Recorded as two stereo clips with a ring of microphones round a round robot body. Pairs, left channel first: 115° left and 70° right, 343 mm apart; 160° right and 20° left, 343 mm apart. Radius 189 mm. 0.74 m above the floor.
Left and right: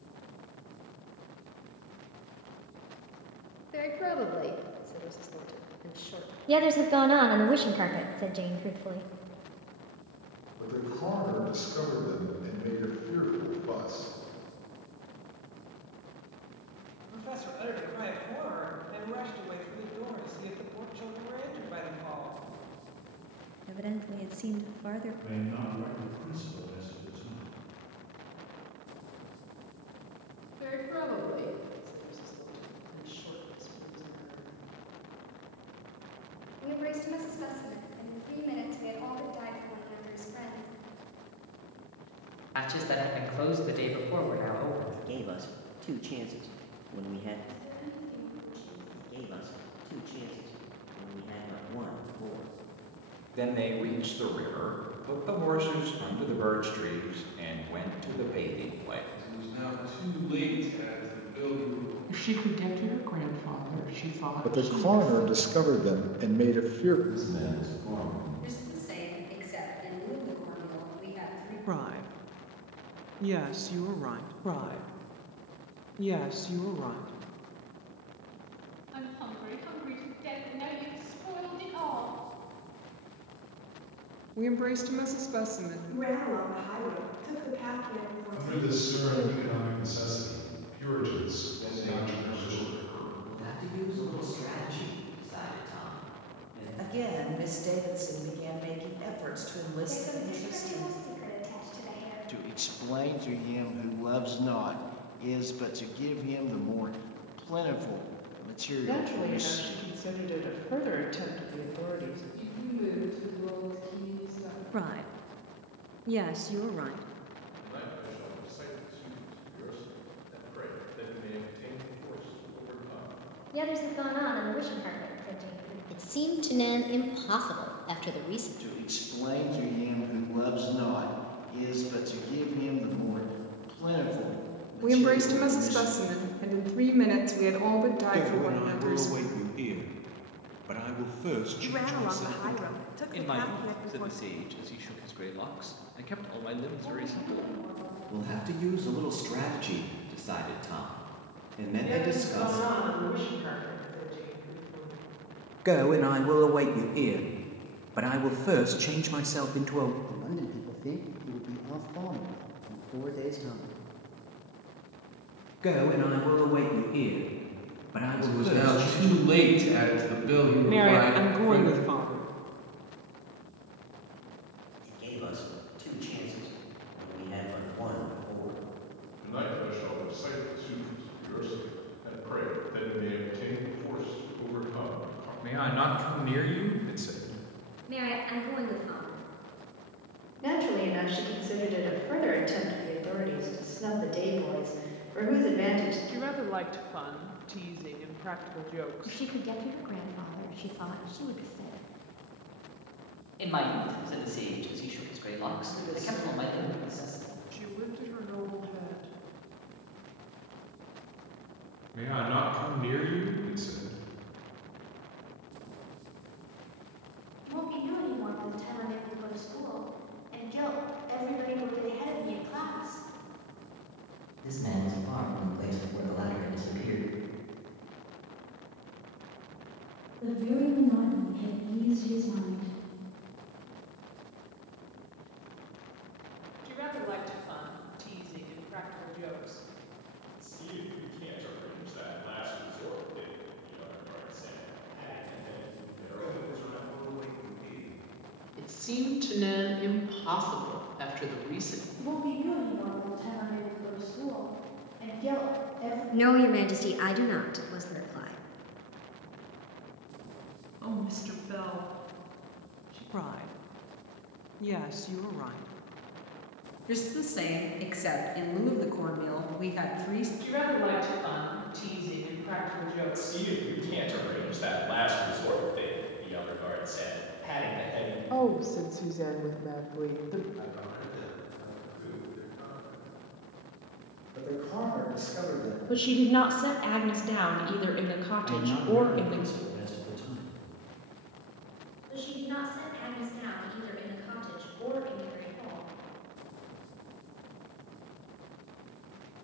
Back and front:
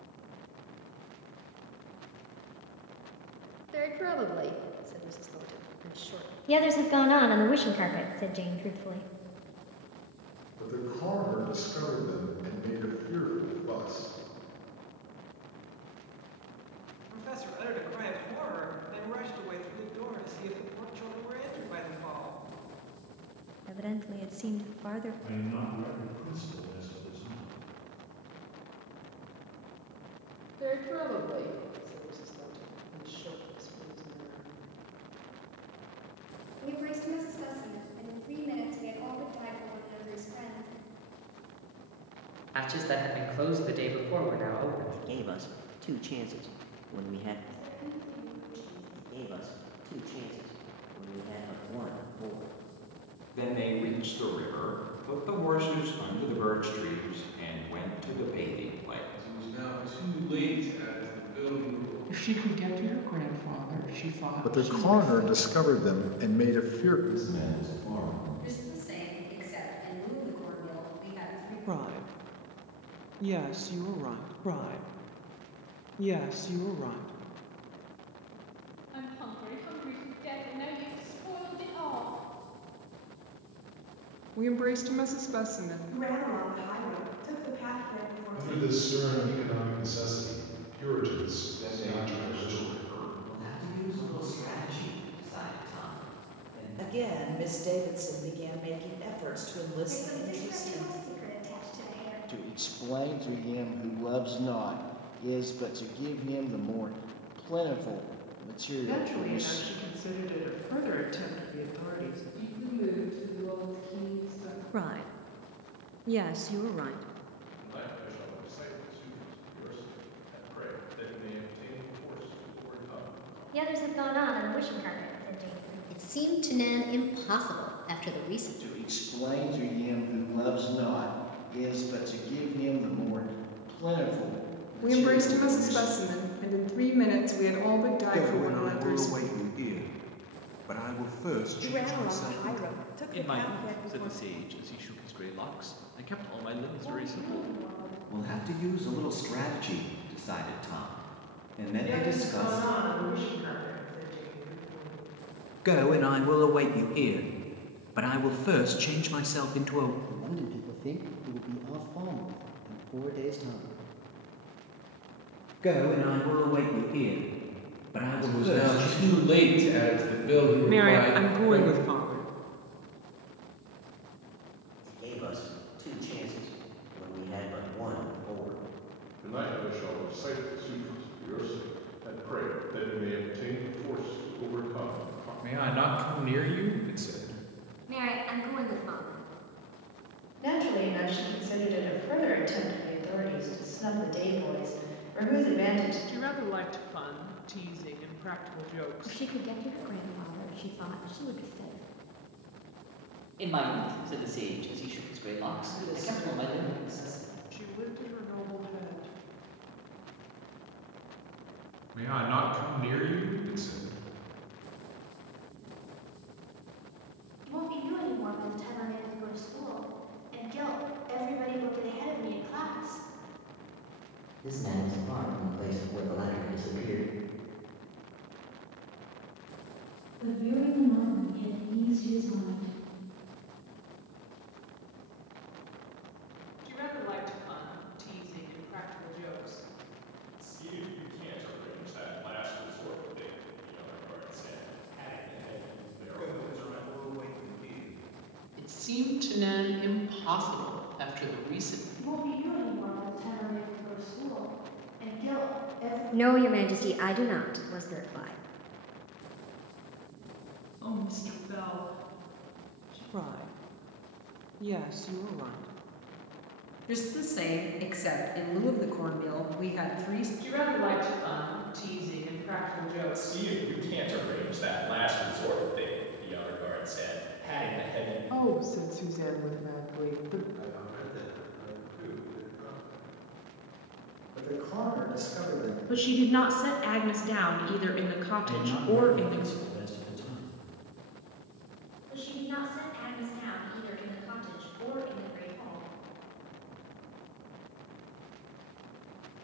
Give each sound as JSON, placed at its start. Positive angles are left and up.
{"t": 3.7, "sound": "a woman speaking", "azimuth_deg": 60, "distance_m": 0.9}
{"t": 6.5, "sound": "a woman speaking", "azimuth_deg": -120, "distance_m": 0.6}
{"t": 10.6, "sound": "a man speaking", "azimuth_deg": 150, "distance_m": 2.0}
{"t": 17.0, "sound": "a man speaking", "azimuth_deg": 5, "distance_m": 1.5}
{"t": 23.7, "sound": "a woman speaking", "azimuth_deg": -65, "distance_m": 0.6}
{"t": 25.2, "sound": "a man speaking", "azimuth_deg": -140, "distance_m": 3.5}
{"t": 30.6, "sound": "a woman speaking", "azimuth_deg": 100, "distance_m": 1.6}
{"t": 36.6, "sound": "a woman speaking", "azimuth_deg": 95, "distance_m": 1.8}
{"t": 42.5, "sound": "a man speaking", "azimuth_deg": 75, "distance_m": 1.3}
{"t": 44.9, "sound": "a man speaking", "azimuth_deg": -5, "distance_m": 0.6}
{"t": 47.5, "sound": "a woman speaking", "azimuth_deg": 60, "distance_m": 3.5}
{"t": 49.0, "sound": "a man speaking", "azimuth_deg": 95, "distance_m": 1.1}
{"t": 53.3, "sound": "a man speaking", "azimuth_deg": -130, "distance_m": 1.2}
{"t": 59.1, "sound": "a man speaking", "azimuth_deg": 80, "distance_m": 3.5}
{"t": 62.1, "sound": "a woman speaking", "azimuth_deg": -35, "distance_m": 1.1}
{"t": 64.4, "sound": "a man speaking", "azimuth_deg": -135, "distance_m": 0.6}
{"t": 67.1, "sound": "a man speaking", "azimuth_deg": -145, "distance_m": 1.4}
{"t": 68.4, "sound": "a woman speaking", "azimuth_deg": 180, "distance_m": 2.5}
{"t": 71.7, "sound": "a woman speaking", "azimuth_deg": -40, "distance_m": 0.5}
{"t": 74.4, "sound": "a woman speaking", "azimuth_deg": 165, "distance_m": 0.6}
{"t": 78.9, "sound": "a woman speaking", "azimuth_deg": -90, "distance_m": 1.1}
{"t": 84.4, "sound": "a woman speaking", "azimuth_deg": -15, "distance_m": 0.7}
{"t": 85.9, "sound": "a woman speaking", "azimuth_deg": -155, "distance_m": 2.5}
{"t": 88.3, "sound": "a man speaking", "azimuth_deg": 85, "distance_m": 3.5}
{"t": 91.6, "sound": "a man speaking", "azimuth_deg": 80, "distance_m": 2.0}
{"t": 93.2, "sound": "a man speaking", "azimuth_deg": 175, "distance_m": 1.9}
{"t": 96.8, "sound": "a woman speaking", "azimuth_deg": -30, "distance_m": 1.1}
{"t": 99.9, "sound": "a woman speaking", "azimuth_deg": 50, "distance_m": 1.8}
{"t": 102.3, "sound": "a man speaking", "azimuth_deg": 130, "distance_m": 0.7}
{"t": 108.9, "sound": "a woman speaking", "azimuth_deg": -175, "distance_m": 1.4}
{"t": 112.3, "sound": "a woman speaking", "azimuth_deg": 150, "distance_m": 1.7}
{"t": 114.7, "sound": "a woman speaking", "azimuth_deg": -20, "distance_m": 0.6}
{"t": 117.6, "sound": "a man speaking", "azimuth_deg": 170, "distance_m": 2.5}
{"t": 123.5, "sound": "a woman speaking", "azimuth_deg": 35, "distance_m": 1.4}
{"t": 125.9, "sound": "a woman speaking", "azimuth_deg": 170, "distance_m": 0.8}
{"t": 128.6, "sound": "a man speaking", "azimuth_deg": 150, "distance_m": 1.5}
{"t": 134.8, "sound": "a woman speaking", "azimuth_deg": -110, "distance_m": 0.9}
{"t": 138.1, "sound": "a man speaking", "azimuth_deg": -95, "distance_m": 0.8}
{"t": 141.6, "sound": "a woman speaking", "azimuth_deg": 145, "distance_m": 0.7}
{"t": 143.1, "sound": "a man speaking", "azimuth_deg": 160, "distance_m": 0.8}
{"t": 146.8, "sound": "a woman speaking", "azimuth_deg": 130, "distance_m": 2.5}
{"t": 148.1, "sound": "a man speaking", "azimuth_deg": -120, "distance_m": 0.9}
{"t": 151.8, "sound": "a woman speaking", "azimuth_deg": -170, "distance_m": 3.5}
{"t": 155.7, "sound": "a man speaking", "azimuth_deg": -145, "distance_m": 0.7}
{"t": 160.1, "sound": "a man speaking", "azimuth_deg": 50, "distance_m": 0.8}
{"t": 165.6, "sound": "a man speaking", "azimuth_deg": 140, "distance_m": 0.9}
{"t": 168.2, "sound": "a man speaking", "azimuth_deg": -105, "distance_m": 1.2}
{"t": 170.7, "sound": "a woman speaking", "azimuth_deg": -5, "distance_m": 0.6}
{"t": 174.8, "sound": "a man speaking", "azimuth_deg": 125, "distance_m": 2.5}
{"t": 179.2, "sound": "a man speaking", "azimuth_deg": 105, "distance_m": 1.9}
{"t": 185.4, "sound": "a man speaking", "azimuth_deg": 75, "distance_m": 1.3}
{"t": 187.9, "sound": "a woman speaking", "azimuth_deg": -5, "distance_m": 1.7}
{"t": 190.4, "sound": "a woman speaking", "azimuth_deg": -160, "distance_m": 2.5}
{"t": 196.1, "sound": "a woman speaking", "azimuth_deg": -150, "distance_m": 0.6}
{"t": 199.1, "sound": "a woman speaking", "azimuth_deg": 155, "distance_m": 0.8}
{"t": 203.4, "sound": "a man speaking", "azimuth_deg": 95, "distance_m": 1.6}
{"t": 205.7, "sound": "a man speaking", "azimuth_deg": 55, "distance_m": 1.5}
{"t": 207.5, "sound": "a woman speaking", "azimuth_deg": -115, "distance_m": 1.2}
{"t": 211.9, "sound": "a man speaking", "azimuth_deg": 10, "distance_m": 2.0}
{"t": 217.5, "sound": "a woman speaking", "azimuth_deg": 65, "distance_m": 2.0}
{"t": 224.4, "sound": "a man speaking", "azimuth_deg": 125, "distance_m": 3.0}
{"t": 230.2, "sound": "a woman speaking", "azimuth_deg": -150, "distance_m": 3.5}
{"t": 236.7, "sound": "a woman speaking", "azimuth_deg": -135, "distance_m": 1.5}
{"t": 240.4, "sound": "a man speaking", "azimuth_deg": 45, "distance_m": 3.0}
{"t": 246.2, "sound": "a man speaking", "azimuth_deg": 115, "distance_m": 3.0}
{"t": 248.6, "sound": "a woman speaking", "azimuth_deg": 25, "distance_m": 1.6}
{"t": 252.0, "sound": "a woman speaking", "azimuth_deg": -170, "distance_m": 1.8}
{"t": 256.1, "sound": "a woman speaking", "azimuth_deg": 120, "distance_m": 0.8}
{"t": 260.8, "sound": "a woman speaking", "azimuth_deg": -110, "distance_m": 1.6}
{"t": 263.1, "sound": "a woman speaking", "azimuth_deg": 95, "distance_m": 0.6}
{"t": 266.9, "sound": "a woman speaking", "azimuth_deg": 160, "distance_m": 0.9}
{"t": 270.4, "sound": "a woman speaking", "azimuth_deg": 150, "distance_m": 2.0}
{"t": 273.1, "sound": "a man speaking", "azimuth_deg": 80, "distance_m": 3.0}
{"t": 278.3, "sound": "a woman speaking", "azimuth_deg": -170, "distance_m": 1.0}
{"t": 280.6, "sound": "a man speaking", "azimuth_deg": 75, "distance_m": 2.5}
{"t": 284.4, "sound": "a man speaking", "azimuth_deg": 25, "distance_m": 2.5}
{"t": 285.9, "sound": "a woman speaking", "azimuth_deg": 180, "distance_m": 1.1}
{"t": 288.4, "sound": "a man speaking", "azimuth_deg": -160, "distance_m": 2.0}
{"t": 292.1, "sound": "a woman speaking", "azimuth_deg": 165, "distance_m": 3.0}